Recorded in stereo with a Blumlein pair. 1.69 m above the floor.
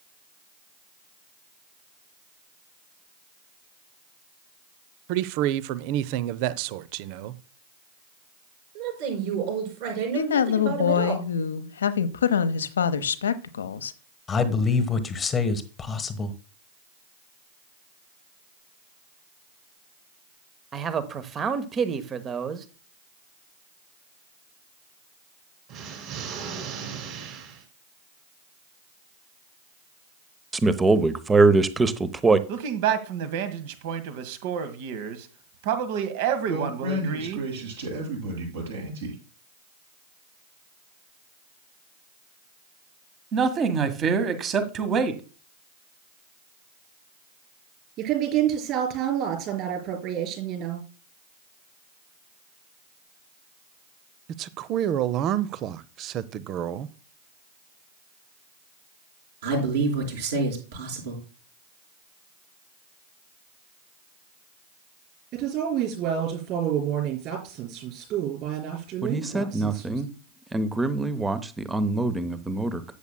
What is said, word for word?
Pretty free from anything of that sort, you know? Nothing, you old fright. I know You're that nothing little about him at boy all. who, having put on his father's spectacles, I believe what you say is possible. I have a profound pity for those. Smith Oldwick fired his pistol twice. Looking back from the vantage point of a score of years, probably everyone well, will agree. Is gracious to everybody but Auntie. Nothing, I fear, except to wait. You can begin to sell town lots on that appropriation, you know. It's a queer alarm clock, said the girl. I believe what you say is possible. It is always well to follow a morning's absence from school by an afternoon. But he said absence. Nothing, and grimly watched the unloading of the motor car.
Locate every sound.
5.1 s a man speaking: 45° right, 0.6 m
8.8 s a woman speaking: 50° right, 5 m
10.1 s a woman speaking: 65° left, 0.8 m
14.3 s a man speaking: 20° left, 1.3 m
20.7 s a man speaking: 25° right, 1.1 m
25.7 s an explosion: 40° right, 3 m
30.5 s a man speaking: 10° right, 0.8 m
32.5 s a man speaking: 50° right, 1.5 m
36.5 s a man speaking: 65° right, 5.5 m
43.3 s a man speaking: 25° right, 1.5 m
48.0 s a woman speaking: 35° right, 5 m
54.3 s a man speaking: 35° right, 0.6 m
59.4 s a man speaking: 60° right, 5 m
65.3 s a woman speaking: 35° right, 4.5 m
69.0 s a man speaking: 10° right, 0.9 m